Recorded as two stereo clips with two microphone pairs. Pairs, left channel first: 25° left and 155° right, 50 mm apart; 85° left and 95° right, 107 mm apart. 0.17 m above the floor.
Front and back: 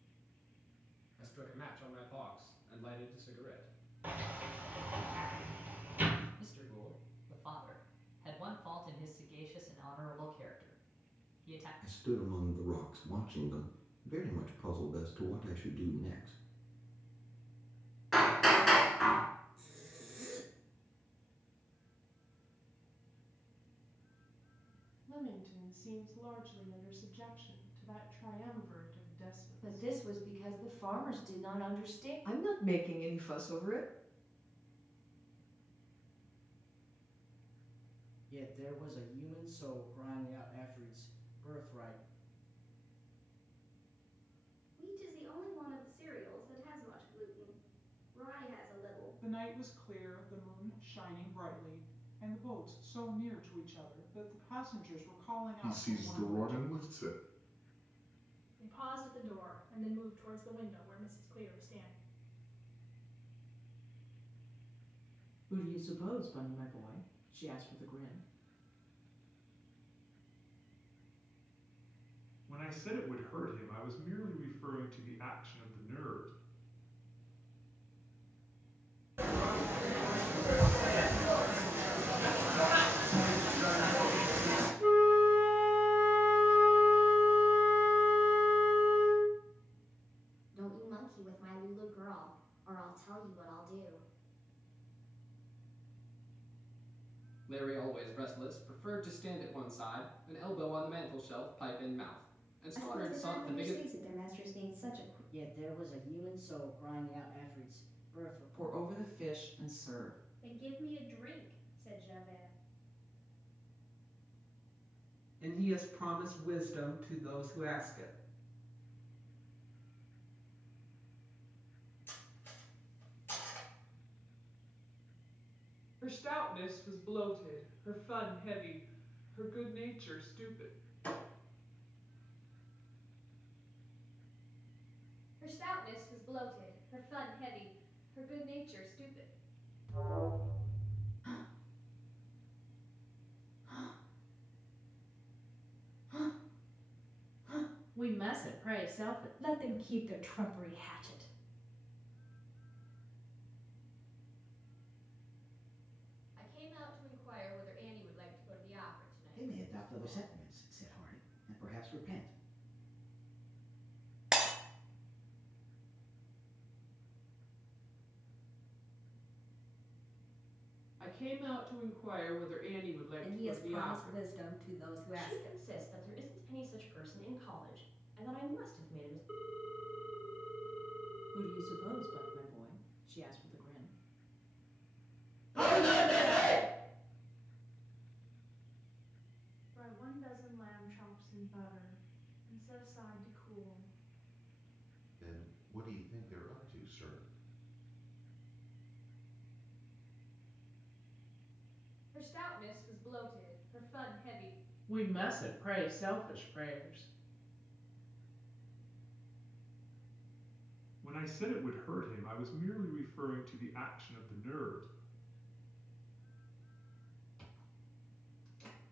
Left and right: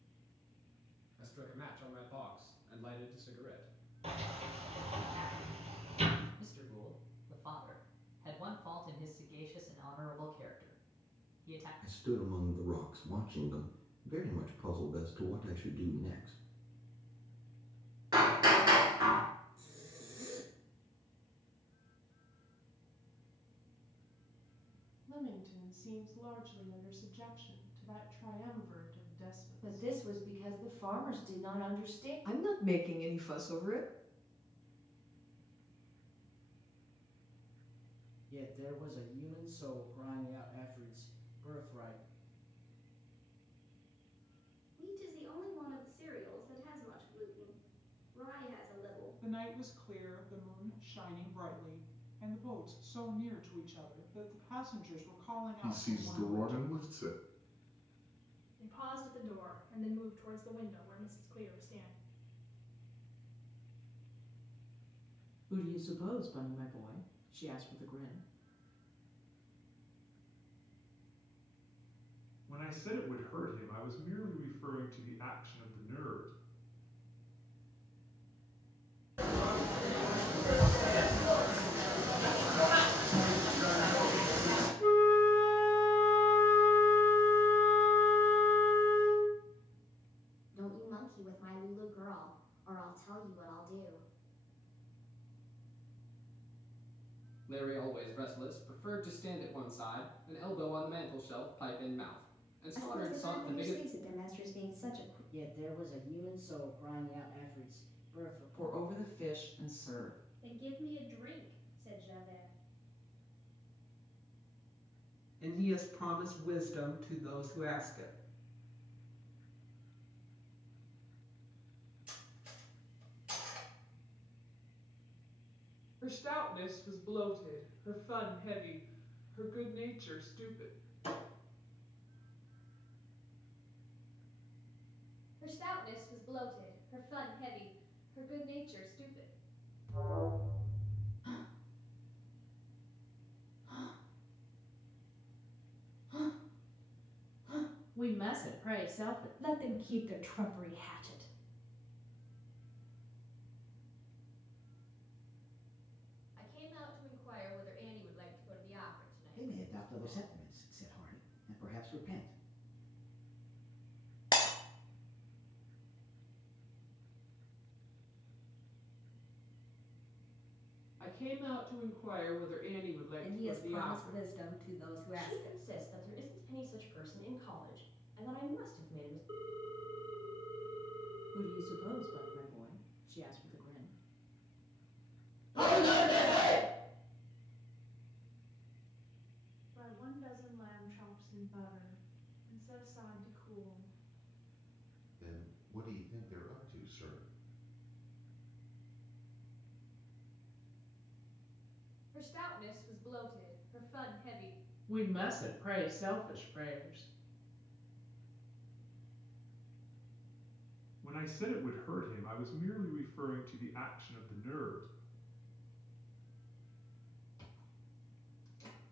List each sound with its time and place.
1.2 s a man speaking: 60° right, 1.8 m; by 3.7 s straight ahead, 1.8 m
4.0 s a sliding door: 105° right, 0.6 m
6.4 s a man speaking: 105° right, 1.4 m
11.8 s a man speaking: 50° right, 1.3 m
18.1 s hammering: 60° right, 0.8 m
19.6 s a zipper: 60° right, 1.3 m
25.1 s a woman speaking: 40° left, 1.8 m
29.6 s a woman speaking: 80° right, 1.2 m
32.2 s a woman speaking: straight ahead, 1.1 m
38.3 s a man speaking: 60° right, 1.4 m
44.8 s a woman speaking: 175° left, 1.5 m
49.2 s a woman speaking: 15° right, 1.4 m
55.6 s a man speaking: 30° right, 1.5 m
58.6 s a woman speaking: 140° left, 1.8 m
65.5 s a woman speaking: 10° left, 1.1 m
72.5 s a man speaking: 85° left, 1.3 m
79.2 s frying: 165° right, 0.9 m
84.8 s a flute: 155° left, 0.9 m
90.5 s a woman speaking: 135° left, 2.0 m
97.5 s a man speaking: 95° left, 1.2 m
102.8 s a woman speaking: 170° left, 1.2 m
105.3 s a man speaking: 40° right, 1.3 m
108.5 s a woman speaking: 140° left, 1.7 m
110.4 s a woman speaking: 45° right, 2.0 m
115.4 s a woman speaking: 160° left, 2.0 m
122.1 s cutlery clinking: 15° right, 1.6 m
126.0 s a woman speaking: 80° left, 1.3 m
131.0 s a thud: 80° left, 1.2 m
135.4 s a woman speaking: 105° left, 1.6 m
139.9 s an alarm: 115° right, 0.9 m
141.2 s a gasp: 90° left, 1.3 m
147.9 s a woman speaking: 140° left, 1.2 m
149.4 s a woman speaking: 145° right, 1.0 m
156.4 s a woman speaking: 150° left, 2 m
159.3 s a man speaking: 125° left, 1.1 m
164.3 s breaking glass: 130° left, 0.5 m
171.0 s a woman speaking: 135° left, 1.6 m
173.2 s a woman speaking: 140° left, 1.2 m
175.2 s a woman speaking: 105° left, 1.7 m
179.3 s a ringtone: 85° right, 0.7 m
181.3 s a woman speaking: 115° left, 1.3 m
185.6 s a shout: 95° left, 1.5 m
189.8 s a woman speaking: 45° right, 1.8 m
195.2 s a man speaking: 105° right, 1.1 m
202.1 s a woman speaking: 35° left, 1.3 m
204.9 s a woman speaking: 5° right, 1.3 m
211.0 s a man speaking: 95° left, 1.0 m
217.4 s chewing: 100° left, 1.9 m